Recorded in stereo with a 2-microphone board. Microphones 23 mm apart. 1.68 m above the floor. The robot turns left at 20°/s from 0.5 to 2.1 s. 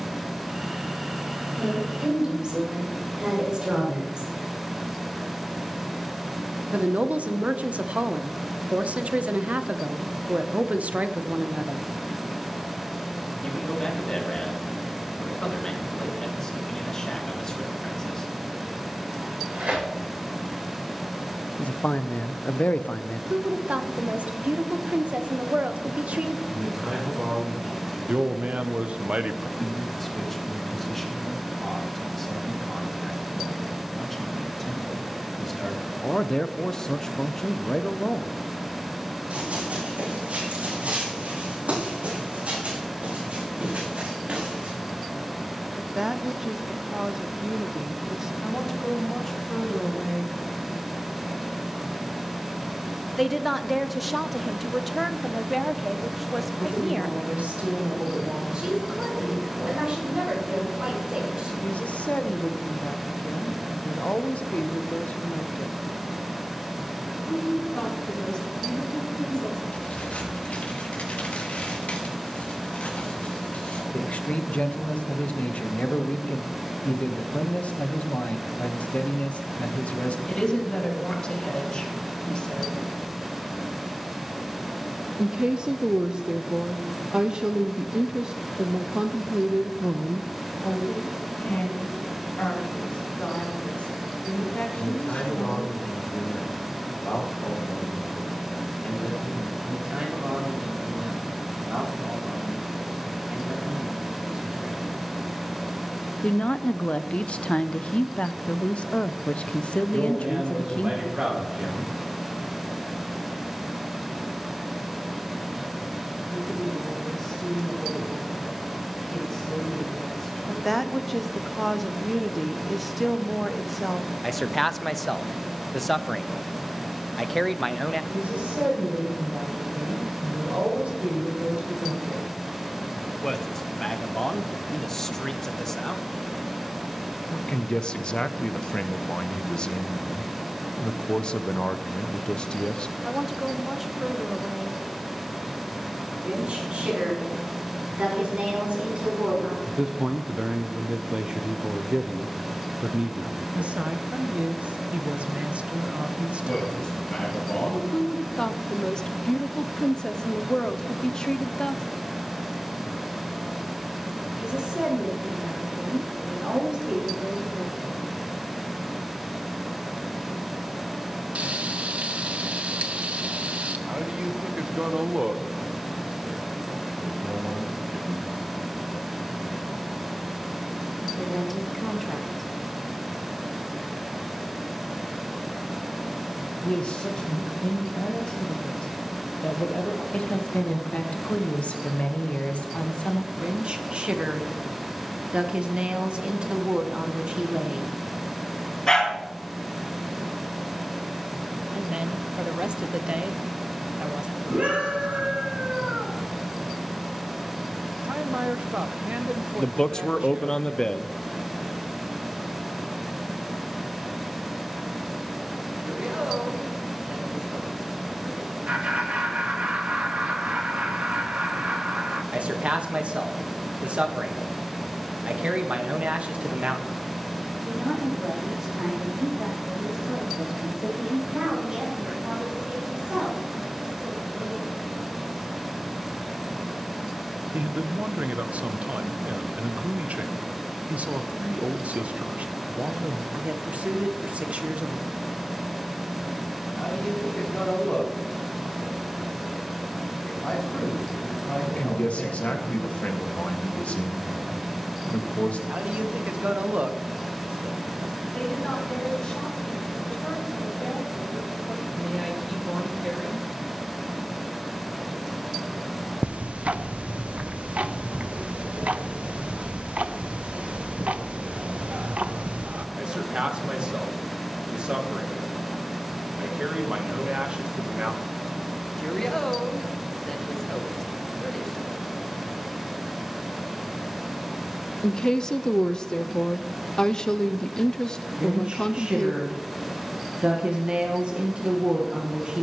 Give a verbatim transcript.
In New Zealand, had strawberries. For the nobles and merchants of Holland, four centuries and a half ago, were at open strife with one another. You can go back to that, Rad. Your father meant to play pet sleeping in a shack on this river, Princess. He's a fine man, a very fine man. Who would have thought that the most beautiful princess in the world could be treated? In the time of our, the old man was mighty proud. Which musician ought to second contact, much in the temple, was dark. Or therefore such functions right or wrong. That which is the cause of unity is not to go much further away. They did not dare to shout to him to return from the barricade, which was quite near. She is clever, and I should never feel quite safe. He is a steady looking back again, and always be with those who like it. Who thought the most beautiful princess? The extreme gentleness of his nature never weakened either the firmness of his mind or the steadiness of his resolution. It isn't that I want to hedge, he said. In case of the worst, therefore, I shall leave the interest of my contemplated home only and earn God. In fact, in the time of our about all and let him in the time of our about all and let him. Do not neglect each time to heap back the loose earth which concealed the entrance of the kingdom. Mighty proud, Jim. That which is the cause of unity is still more itself. I surpassed myself, the suffering. I carried my own effort. What is this, vagabond in the streets of the South? I can guess exactly the frame of mind he was in in the course of an argument with Dostoevsky. I want to go much further away. Finch shivered, dug his nails into the wood. At this point, the bearings of the glacier people were given, but need not. Aside from this, he was master of his stories. Vagabond. Who would have thought the most beautiful princess in the world could be treated thus? He's a sending African, and always be the great man. How do you think it's gonna look? Preventing contract. We are certain in earnest that whatever it has been in practical use for many years, on some French shivered, dug his nails into the wood on which he lay. And then, for the rest of the day, I wasn't. The books were open on the bed. I surpassed myself, the suffering. I carried my own ashes to the mountain. Do not neglect each time to keep back the loose earth which considered you now the essence of the stage itself. He had been wandering about some time, and in a gloomy chamber, he saw three old sisters walking. I had pursued it for six years old. How do you think it's gonna look? I proved. I can guess exactly the frame of mind he was in. And of course, how do you think it's gonna look? They did not dare to shout me. May I keep on carrying? Surpassed myself, the suffering. I carried my own ashes to the mountain. Cheerio, said his host. In case of the worst, therefore, I shall leave the interest of my contemplator. Dug his nails into the wood on which he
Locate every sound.
1.6 s a woman speaking: 25° right (ahead or behind), 6.5 m; by 4.3 s 35° right (ahead or behind), 6.5 m
6.7 s a woman speaking: 80° right, 0.9 m
13.4 s a man speaking: 25° left (ahead or behind), 3 m
19.2 s tearing paper: 90° right, 7 m
21.6 s a man speaking: 90° left, 0.6 m
23.3 s a woman speaking: 75° right (ahead or behind), 1.3 m
26.5 s a man speaking: 20° right (ahead or behind), 5.5 m
28.1 s a man speaking: 60° right (ahead or behind), 0.9 m
29.6 s a man speaking: 5° left (ahead or behind), 2.5 m
36.0 s a man speaking: 20° left (ahead or behind), 0.5 m
39.3 s running footsteps: 75° right (ahead or behind), 6 m; by 44.8 s 60° right (ahead or behind), 8.5 m
45.8 s a woman speaking: 20° right (ahead or behind), 0.6 m
48.4 s a woman speaking: 15° left (ahead or behind), 1.6 m
53.2 s a woman speaking: centre (ahead or behind), 0.8 m
56.5 s a woman speaking: 85° right, 7 m
58.5 s a woman speaking: 40° right (ahead or behind), 7.5 m
61.6 s a woman speaking: 80° left, 1.0 m
67.3 s a woman speaking: 45° left (ahead or behind), 4.5 m
69.7 s a crack: 80° left, 3.5 m
73.9 s a man speaking: 70° left (ahead or behind), 1.3 m
80.3 s a woman speaking: 45° left (ahead or behind), 3 m
85.2 s a woman speaking: 40° right (ahead or behind), 0.6 m
90.6 s a woman speaking: 80° left, 3 m
94.7 s a man speaking: 75° left (ahead or behind), 5 m
99.6 s a man speaking: 45° right (ahead or behind), 4.5 m
106.2 s a woman speaking: 55° left (ahead or behind), 0.5 m
109.9 s a man speaking: 45° right (ahead or behind), 6 m
116.3 s a woman speaking: 15° left (ahead or behind), 2 m
120.5 s a woman speaking: centre (ahead or behind), 0.8 m
124.2 s a man speaking: 5° left (ahead or behind), 0.5 m
128.1 s a woman speaking: 70° right (ahead or behind), 7.5 m
133.2 s a man speaking: 15° left (ahead or behind), 0.9 m
137.3 s a man speaking: 40° left (ahead or behind), 0.6 m
143.0 s a woman speaking: 10° right (ahead or behind), 1.1 m
146.2 s a woman speaking: 65° right (ahead or behind), 5 m
149.7 s a man speaking: 35° right (ahead or behind), 0.6 m
153.6 s a woman speaking: 60° right (ahead or behind), 1.1 m
156.4 s a man speaking: 35° left (ahead or behind), 3 m
157.9 s a woman speaking: 30° left (ahead or behind), 0.6 m
164.4 s a woman speaking: 40° right (ahead or behind), 3.5 m
171.3 s frying: 75° right (ahead or behind), 1.0 m
173.9 s a man speaking: 45° right (ahead or behind), 1.0 m
177.0 s a man speaking: 80° right, 7.5 m
181.2 s a woman speaking: 10° left (ahead or behind), 2 m
186.6 s a man speaking: 50° left (ahead or behind), 1.0 m
190.1 s a woman speaking: 65° left (ahead or behind), 1.4 m
193.3 s a woman speaking: 50° right (ahead or behind), 1.5 m
198.9 s a dog barking: 30° left (ahead or behind), 3.5 m
201.7 s a woman speaking: 50° right (ahead or behind), 0.7 m
204.4 s a scream: 70° right (ahead or behind), 6.5 m
208.0 s a man speaking: 70° right (ahead or behind), 0.6 m
209.6 s a man speaking: 35° left (ahead or behind), 0.5 m
215.8 s a woman speaking: 50° right (ahead or behind), 3 m
218.7 s laughter: 80° right, 3 m
222.3 s a man speaking: 60° right (ahead or behind), 1.4 m
227.6 s a woman speaking: 20° right (ahead or behind), 4 m
231.3 s a woman speaking: 40° right (ahead or behind), 6 m
237.5 s a man speaking: 85° right, 0.7 m
243.3 s a woman speaking: 70° right (ahead or behind), 1.2 m
246.8 s a man speaking: 35° left (ahead or behind), 3.5 m
251.6 s a man speaking: 85° left, 1.9 m
255.7 s a man speaking: 85° right, 1.3 m
258.3 s a woman speaking: 45° left (ahead or behind), 5 m
261.9 s a woman speaking: centre (ahead or behind), 3.5 m
266.2 s ticking: 75° right (ahead or behind), 0.6 m
273.0 s a man speaking: 45° right (ahead or behind), 1.9 m
279.0 s a woman speaking: 15° left (ahead or behind), 1.3 m
285.0 s a woman speaking: 30° left (ahead or behind), 0.5 m
288.3 s a woman speaking: 55° right (ahead or behind), 1.5 m